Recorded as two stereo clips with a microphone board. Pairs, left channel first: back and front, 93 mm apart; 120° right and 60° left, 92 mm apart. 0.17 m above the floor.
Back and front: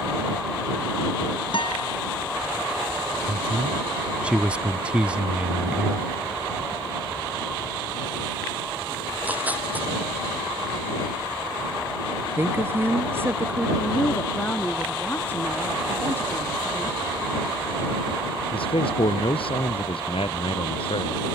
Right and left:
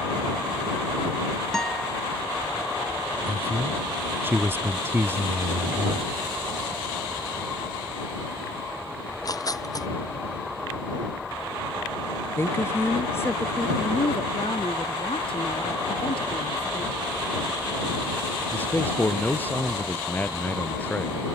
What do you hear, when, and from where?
1.5 s a guitar: 155° left
3.3 s a man speaking: 60° left
9.1 s tearing paper: 70° right
12.4 s a woman speaking: 60° right
13.8 s a woman speaking: 110° right
18.5 s a man speaking: 170° left